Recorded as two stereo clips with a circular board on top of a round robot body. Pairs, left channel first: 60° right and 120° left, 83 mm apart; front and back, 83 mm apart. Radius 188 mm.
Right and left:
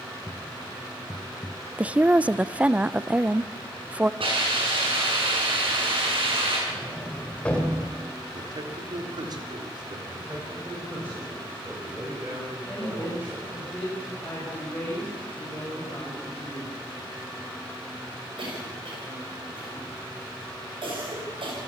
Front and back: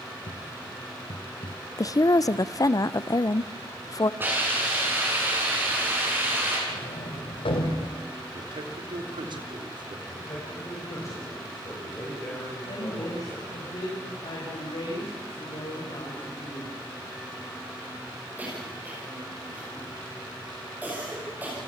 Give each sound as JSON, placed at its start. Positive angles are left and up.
{"t": 0.3, "sound": "footsteps", "azimuth_deg": -5, "distance_m": 3.5}
{"t": 1.8, "sound": "a woman speaking", "azimuth_deg": 45, "distance_m": 0.6}
{"t": 4.2, "sound": "a hiss", "azimuth_deg": 115, "distance_m": 7.5}
{"t": 6.7, "sound": "a sliding door", "azimuth_deg": 15, "distance_m": 2.5}
{"t": 8.3, "sound": "a man speaking", "azimuth_deg": 155, "distance_m": 3.5}
{"t": 10.1, "sound": "a man speaking", "azimuth_deg": 55, "distance_m": 6.0}
{"t": 12.7, "sound": "a woman speaking", "azimuth_deg": 10, "distance_m": 5.5}
{"t": 18.4, "sound": "a cough", "azimuth_deg": 110, "distance_m": 7.0}